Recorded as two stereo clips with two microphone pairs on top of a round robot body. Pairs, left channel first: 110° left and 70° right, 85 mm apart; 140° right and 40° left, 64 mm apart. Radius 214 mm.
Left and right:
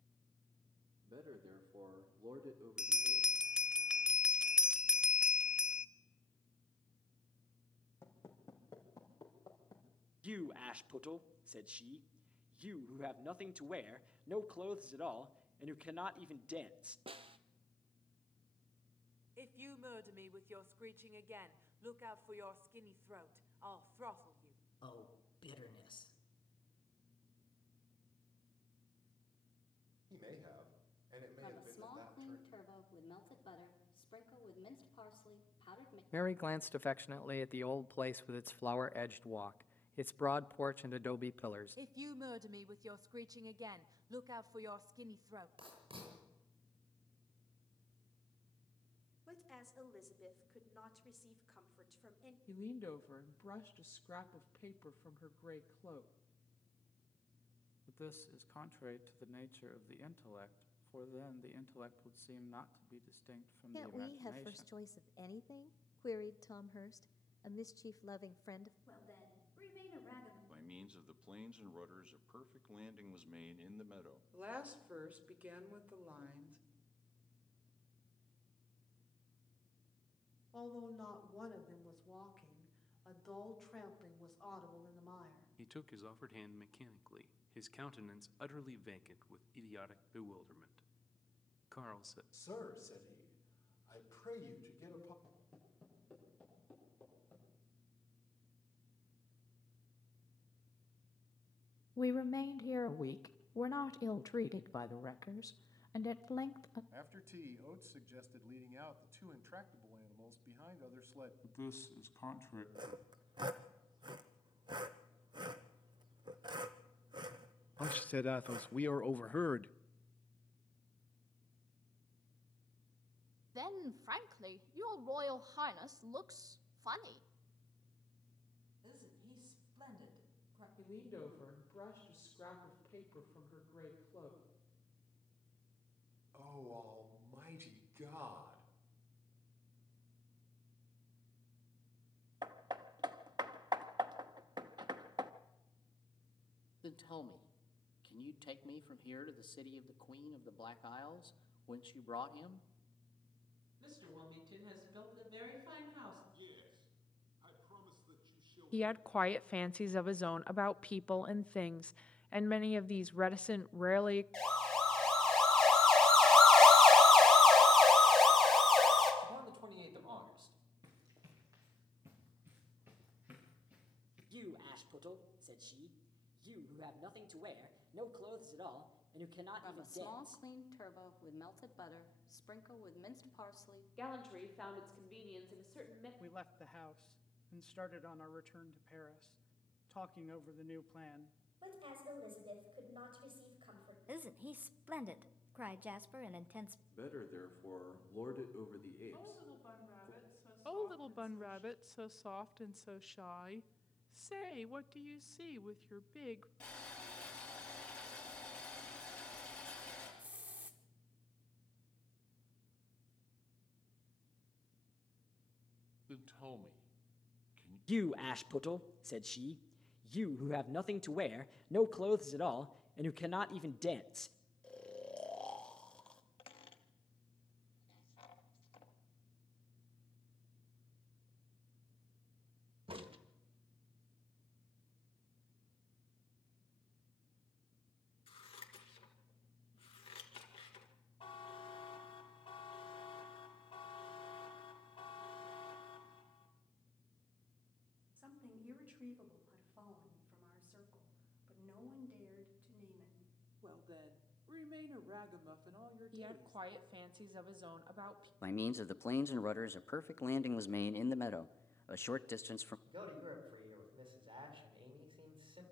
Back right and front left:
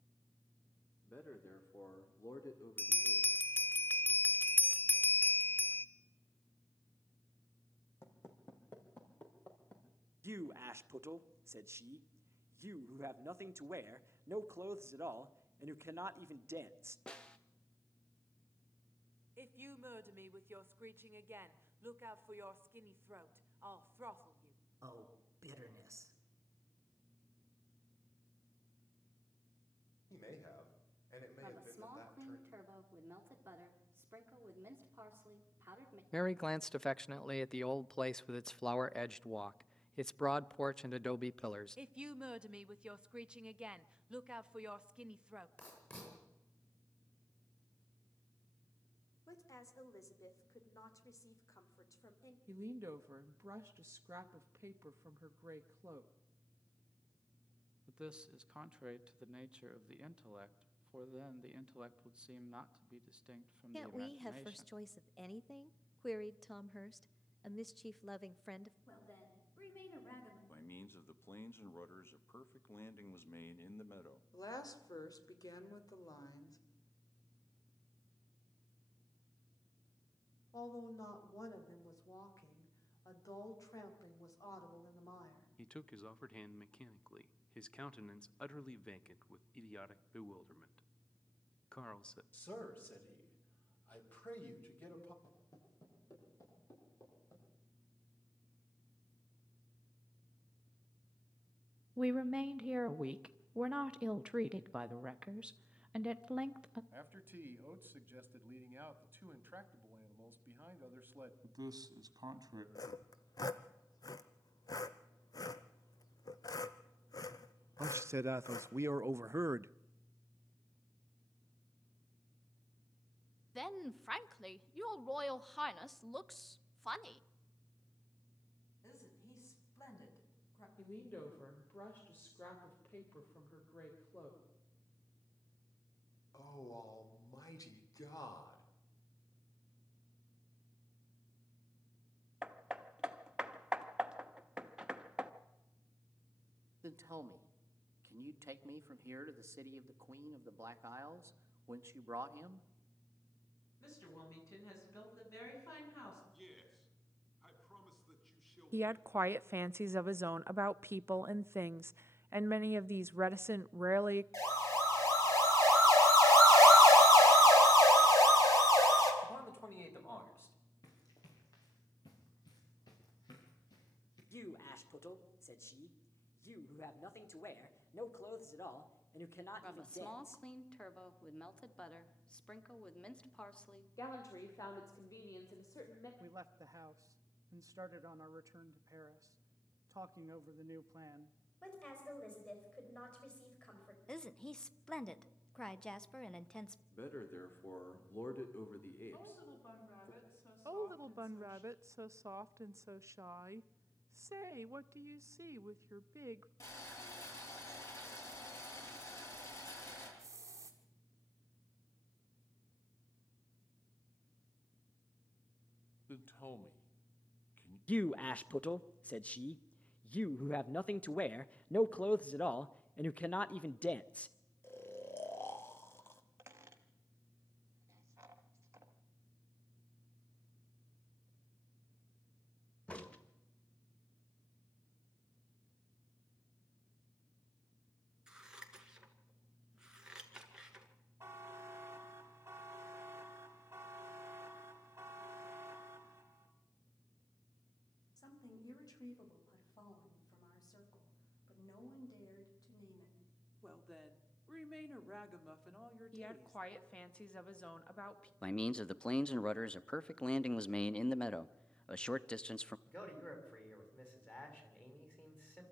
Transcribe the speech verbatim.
Better, therefore, lord it over the air. You, Ashputtel, said she, you who have nothing to wear, no clothes at all, and who cannot even dance. If you murder me with your screeching again, look out for your skinny throat. I'll throttle you. Oh, bitterness. He may have, and it may have, have been a small, that clean turbot with melted butter, sprinkled with minced parsley, powdered... Mary glanced affectionately at the old place with its flower-edged walk, its broad porch and adobe pillars. If you murder me with your screeching again, look out for your skinny throat. But as Elizabeth could not receive comfort from any... He leaned over and brushed a scrap of paper from her gray cloak. But this is contrary to the nature of the intellect, for then the intellect would seem not to be distinct from Can't the imagination. Can't we have first choice of anything? Queried Tom Hurst, a mischief-loving friend of... Well then, remain a rabbit. By means of the planes and rudders, a perfect landing was made in the meadow. The last verse began with the lines, although not one of them was walking, a dull trampling was audible in the mire. He took his offered hand mechanically, his countenance utterly vacant with idiotic bewilderment. Carl said, Sir, said he, I pray you to get upon... We remained here a week, were not ill-treated by the wreckers, and at length... After tea, Oates suggested leading out the two intractable animals behind other sled. But this is contrary. Hush, said Athos, we are overheard. Then, frankly, your Royal Highness looks funny. Isn't he splendid? He leaned over and brushed a scrap of paper from her gray cloak. Oh, almighty God. Then tell me, can you take me from here to the city of the Queen of the Black Isles, whence you brought him? Mister Wilmington has built a very fine house. Yes, I promise that you shall... He had quiet fancies of his own about people and things, and many of these reticent, rarely... On the twenty-eighth of August. You, Ashputtel, said she, you who have nothing to wear, no clothes at all, and who cannot Rub even dance. a small, clean turbot with melted butter, sprinkle with minced parsley. Gallantry found its convenience in a certain... Me- we left the house and started on our return to Paris, talking over the new plan. But as Elizabeth could not receive comfort... Isn't he splendid? Cried Jasper in intense... Better, therefore, lord it over the apes. Oh, little bun rabbit, so soft, oh, little bun so rabbit, so soft and so shy. Say, what do you see with your big... Then tell me, can you... You, Ashputtel, said she, you who have nothing to wear, no clothes at all, and who cannot even dance. Something irretrievable had fallen from our circle, but no one dared to name it. Well then, remain a ragamuffin all your days. He had quiet fancies of his own about... By means of the planes and rudders, a perfect landing was made in the meadow, a short distance from... Go to Europe for a year with Missus Ashe and Amy seemed simply...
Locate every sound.
1.1 s a man speaking: 75° right, 2.0 m; by 3.4 s 140° right, 2.5 m
2.8 s a bell: 145° right, 1.3 m
8.0 s footsteps: 170° left, 2.5 m; by 9.8 s 160° left, 5 m
10.2 s a man speaking: straight ahead, 1.2 m
17.1 s a snare drum: 60° right, 0.5 m
19.4 s a woman speaking: 15° right, 1.3 m
24.8 s a man speaking: 85° left, 3 m
30.1 s a man speaking: 105° right, 4 m
31.4 s a woman speaking: 100° left, 2.5 m
36.1 s a man speaking: 160° left, 0.7 m
41.8 s a woman speaking: 35° right, 1.0 m
45.6 s writing: 75° right, 8.5 m
49.3 s a woman speaking: 160° right, 3 m
52.5 s a woman speaking: 75° left, 1.3 m
57.9 s a man speaking: 115° left, 1.3 m
63.7 s a woman speaking: 145° left, 0.8 m
68.9 s a woman speaking: 170° left, 6.5 m
70.5 s a man speaking: 145° right, 1.5 m
74.3 s a woman speaking: 145° right, 2.5 m
80.5 s a woman speaking: 165° right, 4 m
85.6 s a man speaking: 160° right, 1.1 m
92.3 s a man speaking: 165° left, 5 m
95.2 s footsteps: 165° right, 9.5 m; by 97.5 s straight behind, 10 m
102.0 s a woman speaking: 120° left, 1.0 m
106.9 s a man speaking: 20° right, 1.6 m
111.4 s a man speaking: 55° left, 1.6 m
112.8 s sawing: 110° right, 0.6 m
117.8 s a man speaking: 45° left, 0.6 m
123.5 s a woman speaking: 60° right, 1.0 m
128.8 s a woman speaking: 100° right, 6 m
130.8 s a woman speaking: 165° left, 3.5 m
136.3 s a man speaking: 135° right, 3.5 m
142.4 s hammering: 35° right, 1.1 m
146.8 s a man speaking: 90° left, 1.4 m
153.8 s a woman speaking: 105° right, 9 m
156.3 s a man speaking: 50° right, 3 m
158.7 s a woman speaking: 40° left, 0.7 m
164.3 s a siren: 170° right, 7.5 m; by 169.1 s 165° right, 5 m
169.2 s a man speaking: 90° right, 4.5 m
170.8 s running footsteps: 115° right, 4 m; by 174.2 s 150° right, 6 m
174.3 s a man speaking: 100° right, 2.5 m
179.6 s a woman speaking: 150° left, 2 m
184.0 s a woman speaking: 165° right, 3 m
186.2 s a man speaking: 25° left, 1.0 m
191.6 s a woman speaking: 65° right, 5 m
194.1 s a woman speaking: 100° right, 1.3 m
196.9 s a man speaking: 170° left, 2.5 m
199.1 s a woman speaking: 170° left, 6.5 m
200.7 s a woman speaking: 10° left, 0.8 m
206.6 s boiling: 175° right, 9 m
210.2 s a hiss: straight ahead, 1.0 m
216.1 s a man speaking: 135° right, 1.5 m
217.9 s a man speaking: 170° right, 0.8 m
224.6 s snoring: 175° right, 2 m
226.4 s a squeak: 90° left, 1.3 m
232.9 s a crack: 65° right, 1.5 m
238.3 s scissors: 120° left, 2 m
241.2 s a buzzer: 95° left, 3 m
248.2 s a woman speaking: 145° right, 5 m
253.6 s a woman speaking: 55° right, 2.5 m
256.1 s a woman speaking: 70° right, 1.9 m
258.4 s a man speaking: 160° left, 1.0 m
262.9 s a man speaking: 75° right, 6.5 m